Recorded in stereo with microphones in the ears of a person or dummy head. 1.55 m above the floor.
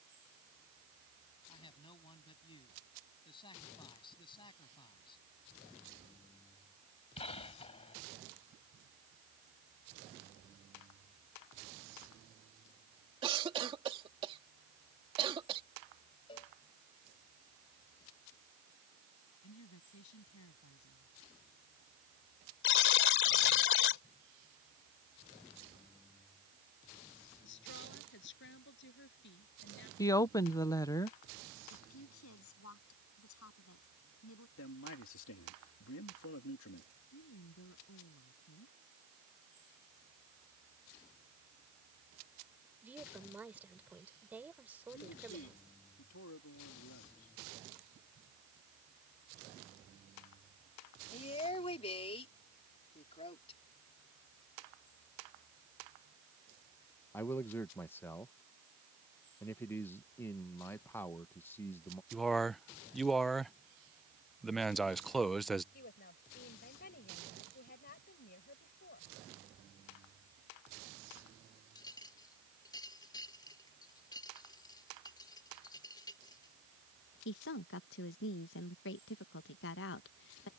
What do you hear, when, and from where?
1.5 s a man speaking: 25° left (ahead or behind)
7.2 s a gunshot: 35° left (ahead or behind)
13.2 s a cough: 25° right (ahead or behind)
16.3 s a cowbell: 30° left (ahead or behind)
19.4 s a woman speaking: 80° left
22.6 s a buzzer: 65° left (ahead or behind)
27.4 s a woman speaking: 65° left (ahead or behind)
30.0 s a woman speaking: 20° left (ahead or behind)
31.7 s a woman speaking: 80° left
34.6 s a man speaking: 75° left (ahead or behind)
37.1 s a woman speaking: 80° left
42.8 s a woman speaking: 10° right (ahead or behind)
44.9 s a man speaking: 85° left
51.1 s a woman speaking: 30° left (ahead or behind)
57.1 s a man speaking: 15° left (ahead or behind)
62.1 s a man speaking: centre (ahead or behind)
65.7 s a woman speaking: 50° left (ahead or behind)
71.8 s a clink: 20° left (ahead or behind)
77.2 s a woman speaking: 65° left (ahead or behind)